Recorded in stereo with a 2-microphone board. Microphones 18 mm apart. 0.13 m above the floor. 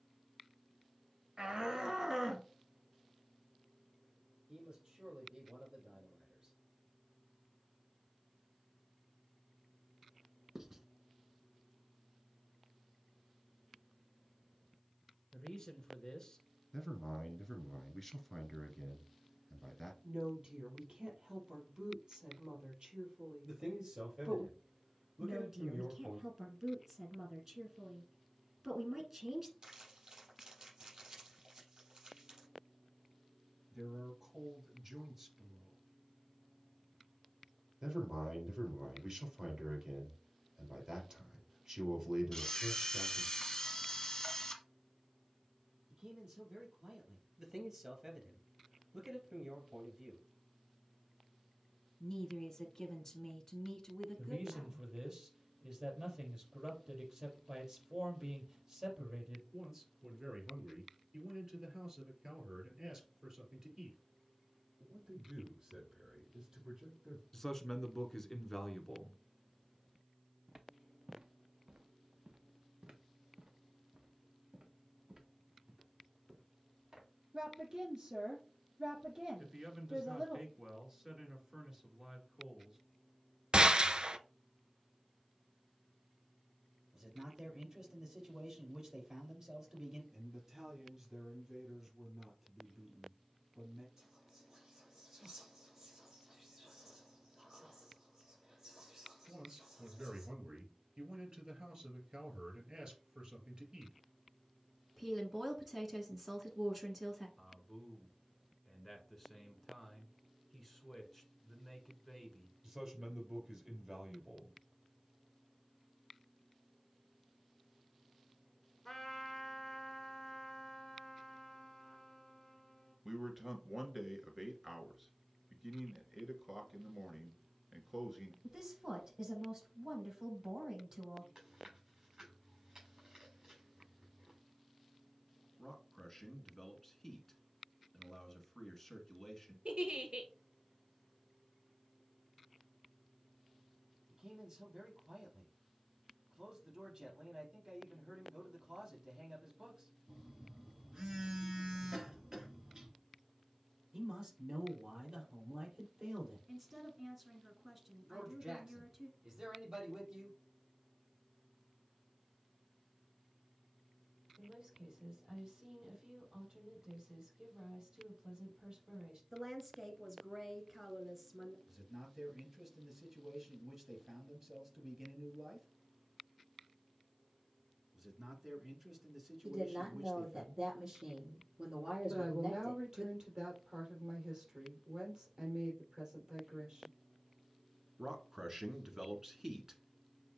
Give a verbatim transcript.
He must surely be one of the Dino Riders. The reason for this... Never mind, never mind. We shall find her again. And by that... No, dear, we can't help our boots, said Mother cheerfully. The thing is self-evident. Look no, at it dear, we can't point. help our boots, said Mother cheerfully. But we might change... There are cold joints below. Never mind, never mind. We shall find her again. And by that time, she will have laid in a trash. He came in so very quietly. The thing is self-evident. Look at it from your point of view. Neither is it given to me to meet with a good... The reason for this is that nothing is corrupted except by its form being separated. Once, when very hungry, he went into the house of a cowherd and asked for something to eat. What they do, said Perry, is to project their... To such men the book is invaluable. Rap again, sir. Rap again. If the oven does There's not little... bake well, set in a furnace of live coals. Was it not their interest in the situation in which they found themselves to begin? In battalions, their invaders were not to be beaten, but met... Once, when very hungry, he went into the house of a cowherd and asked for something to eat. Peel and boil potatoes in salted water until tender. Ah, boo. And at the same time, he switched the naked baby. To such men the book is invaluable. We were to hunt one day of eight hours, beginning at eight o'clock in the morning and closing. This foot is a most wonderful boring tool. Rock crushing develops heat and allows a freer circulation. He came in so very quietly. Closed the door gently, and I think I even heard him go to the closet to hang up his books. He must know why the home light had failed him. Instead of answering her question, George I drew Jackson, nearer to... Is there anybody with you? In most cases, I have seen a few alternate doses give rise to a pleasant perspiration. The landscape was grey, colourless. Was it not their interest in the situation in which they found themselves to begin a new life? Was it not their interest in the situation? He did not know that that machine, when the wires were connected... But I will now return to that part of my history whence I made the present digression. Rock crushing develops heat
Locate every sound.
1.4 s a shout: 55° right (ahead or behind), 2 m; by 2.5 s 25° right (ahead or behind), 1.5 m
4.5 s a man speaking: 35° right (ahead or behind), 3 m
10.6 s writing: 15° right (ahead or behind), 0.7 m
15.3 s a man speaking: 35° left (ahead or behind), 1.5 m
16.7 s a man speaking: 5° left (ahead or behind), 1.5 m
20.0 s a woman speaking: 55° right (ahead or behind), 4 m
23.4 s a man speaking: 35° right (ahead or behind), 3 m
25.2 s a woman speaking: 20° right (ahead or behind), 2.5 m
29.6 s crumpling: 50° right (ahead or behind), 4.5 m
33.7 s a man speaking: 20° right (ahead or behind), 2.5 m
37.8 s a man speaking: 40° right (ahead or behind), 3 m
42.3 s a camera shutter: 35° left (ahead or behind), 1.8 m
45.9 s a man speaking: 55° right (ahead or behind), 4 m
47.4 s a man speaking: 30° right (ahead or behind), 2.5 m
52.0 s a woman speaking: 20° left (ahead or behind), 1.5 m
54.2 s a man speaking: 35° right (ahead or behind), 3 m
59.5 s a man speaking: 35° right (ahead or behind), 2.5 m
64.8 s a man speaking: 35° right (ahead or behind), 4.5 m
67.3 s a man speaking: 15° left (ahead or behind), 1.1 m
70.5 s footsteps: 20° right (ahead or behind), 0.9 m; by 77.1 s 45° right (ahead or behind), 3.5 m
77.3 s a woman speaking: 35° right (ahead or behind), 4.5 m
79.4 s a man speaking: 25° right (ahead or behind), 2 m
83.5 s a gunshot: 55° right (ahead or behind), 0.5 m
86.9 s a man speaking: 35° right (ahead or behind), 3.5 m
90.1 s a man speaking: 30° right (ahead or behind), 3 m
94.0 s whispering: 45° right (ahead or behind), 3 m
99.3 s a man speaking: 50° right (ahead or behind), 2.5 m
105.0 s a woman speaking: 10° right (ahead or behind), 1.5 m
107.4 s a man speaking: 5° left (ahead or behind), 1.8 m
112.6 s a man speaking: 35° right (ahead or behind), 3 m
118.8 s a trumpet: 10° left (ahead or behind), 1.3 m
123.0 s a man speaking: 5° right (ahead or behind), 1.6 m
128.4 s a woman speaking: 40° right (ahead or behind), 5 m
131.3 s chewing: 40° right (ahead or behind), 4 m
135.6 s a man speaking: 20° left (ahead or behind), 1.5 m
139.7 s a giggle: 60° right (ahead or behind), 1.4 m
144.1 s a man speaking: 40° right (ahead or behind), 4 m
150.1 s a phone buzzing: 35° right (ahead or behind), 4.5 m
151.9 s a cough: 40° right (ahead or behind), 3.5 m
153.9 s a man speaking: 50° right (ahead or behind), 3.5 m
156.5 s a woman speaking: 10° right (ahead or behind), 2 m
158.1 s a man speaking: 50° right (ahead or behind), 4 m
164.4 s a woman speaking: 40° right (ahead or behind), 4.5 m
169.3 s a woman speaking: 10° right (ahead or behind), 1.8 m
171.7 s a man speaking: 20° right (ahead or behind), 2.5 m
177.9 s a man speaking: 20° right (ahead or behind), 1.7 m
179.4 s a woman speaking: 55° right (ahead or behind), 5 m
182.1 s a woman speaking: 45° right (ahead or behind), 3.5 m
188.0 s a man speaking: 20° right (ahead or behind), 1.3 m